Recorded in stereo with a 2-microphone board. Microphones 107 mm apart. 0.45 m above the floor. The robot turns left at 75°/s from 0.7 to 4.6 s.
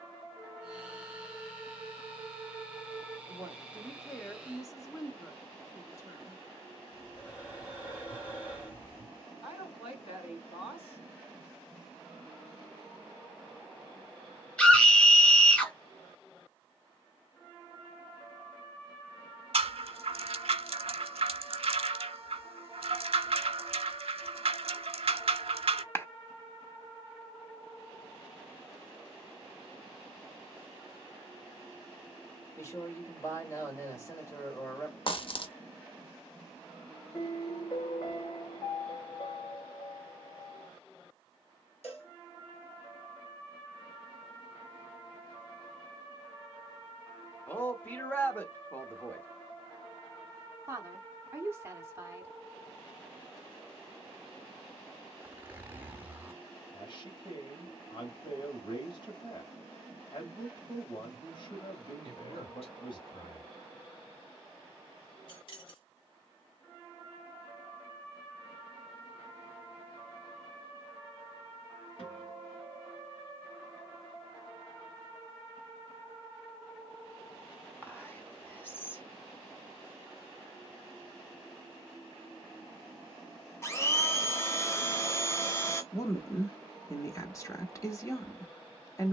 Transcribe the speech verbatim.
"What do you care for Missus Winthrop?" he returned. "I don't like that eight, boss." Be sure you can buy now and then a senator or a rep. "Oh, Peter Rabbit," called the voice. "Father, are you satisfied?" As she came, Anthea raised her head and looked for one who should have been it there, worked, but was he cried. I miss you. Woman, in the abstract, is young.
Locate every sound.
0.4 s a flute: 15° left, 1.2 m; by 3.2 s 170° right, 1.2 m
3.3 s a woman speaking: 125° right, 1.2 m; by 6.4 s 135° left, 1.2 m
6.9 s breathing: 40° left (ahead or behind), 2.5 m
9.4 s a woman speaking: 65° left (ahead or behind), 2.5 m
14.6 s a scream: 10° left (ahead or behind), 1.3 m
19.5 s a rattle: 65° right (ahead or behind), 0.6 m
25.9 s a clap: 20° left (ahead or behind), 0.6 m
32.6 s a man speaking: 30° left (ahead or behind), 1.8 m
35.1 s a dropped coin: 55° left (ahead or behind), 0.6 m
37.1 s a piano: 45° left (ahead or behind), 0.9 m
41.8 s a cowbell: 70° left (ahead or behind), 2 m
47.5 s a man speaking: 15° left (ahead or behind), 1.0 m
50.7 s a woman speaking: 25° right (ahead or behind), 1.0 m
55.2 s a zipper: 20° right (ahead or behind), 0.6 m
56.7 s a man speaking: 45° left (ahead or behind), 1.7 m
62.0 s a man speaking: 65° left (ahead or behind), 3 m
65.3 s keys jangling: 50° left (ahead or behind), 1.3 m
72.0 s a guitar: 60° left (ahead or behind), 2.5 m
77.8 s whispering: 20° left (ahead or behind), 1.2 m
83.6 s a blender: 25° left (ahead or behind), 1.0 m
85.9 s a woman speaking: 30° left (ahead or behind), 0.9 m